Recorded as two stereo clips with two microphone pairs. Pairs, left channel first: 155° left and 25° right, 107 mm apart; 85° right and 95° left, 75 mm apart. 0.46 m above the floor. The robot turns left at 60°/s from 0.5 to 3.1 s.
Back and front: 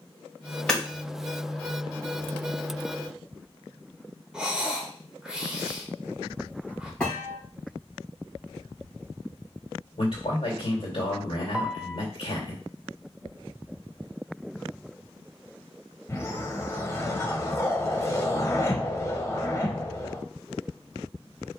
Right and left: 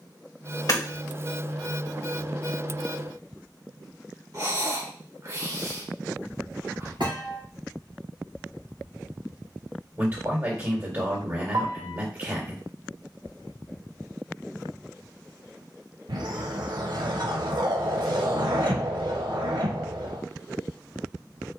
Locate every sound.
0.7 s hammering: 120° right, 2.5 m; by 0.8 s 130° right, 2.5 m
4.3 s breathing: 55° left, 1.0 m
7.0 s a thud: 75° left, 2.5 m
10.0 s a man speaking: 140° left, 2 m
11.5 s a piano: 55° left, 0.6 m
16.1 s a whoosh: 90° left, 0.7 m